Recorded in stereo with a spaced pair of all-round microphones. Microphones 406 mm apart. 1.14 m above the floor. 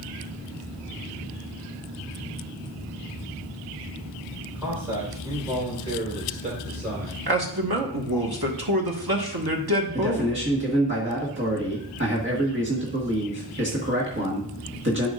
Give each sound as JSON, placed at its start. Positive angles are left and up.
{"t": 4.5, "sound": "a man speaking", "side_deg": -5, "distance_m": 4.0}
{"t": 7.3, "sound": "a man speaking", "side_deg": -65, "distance_m": 1.4}
{"t": 9.9, "sound": "a man speaking", "side_deg": -30, "distance_m": 1.6}